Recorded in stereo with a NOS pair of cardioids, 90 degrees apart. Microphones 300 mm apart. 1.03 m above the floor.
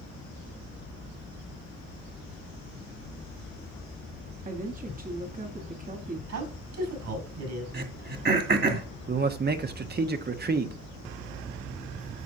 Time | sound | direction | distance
4.5 | a woman speaking | 30° right | 2.5 m
6.3 | a man speaking | 65° right | 6 m
7.7 | throat clearing | 35° right | 2 m
9.1 | a man speaking | 35° right | 1.4 m